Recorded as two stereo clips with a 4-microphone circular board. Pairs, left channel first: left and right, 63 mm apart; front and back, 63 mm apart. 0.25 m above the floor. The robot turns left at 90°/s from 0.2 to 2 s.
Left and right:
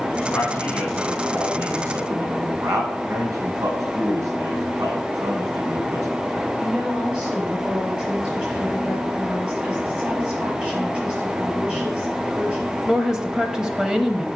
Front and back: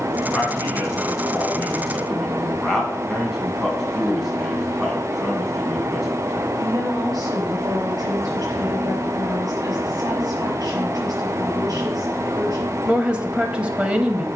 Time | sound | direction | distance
0.3 | a man speaking | 60° left | 1.6 m
6.6 | a woman speaking | 160° right | 4.5 m
12.9 | a woman speaking | 145° right | 1.0 m